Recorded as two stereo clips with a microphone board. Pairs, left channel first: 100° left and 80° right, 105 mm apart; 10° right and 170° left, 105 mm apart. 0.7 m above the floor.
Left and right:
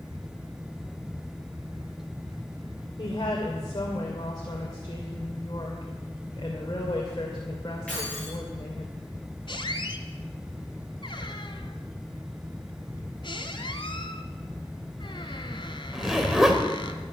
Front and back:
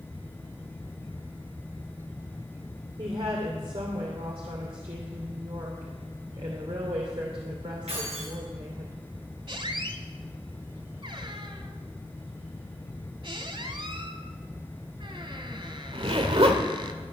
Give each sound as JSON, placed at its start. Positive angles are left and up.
{"t": 3.0, "sound": "a woman speaking", "azimuth_deg": 140, "distance_m": 2.5}
{"t": 7.9, "sound": "keys jangling", "azimuth_deg": 175, "distance_m": 9.5}
{"t": 9.5, "sound": "a squeak", "azimuth_deg": 135, "distance_m": 1.5}
{"t": 15.9, "sound": "a zipper", "azimuth_deg": -165, "distance_m": 2.0}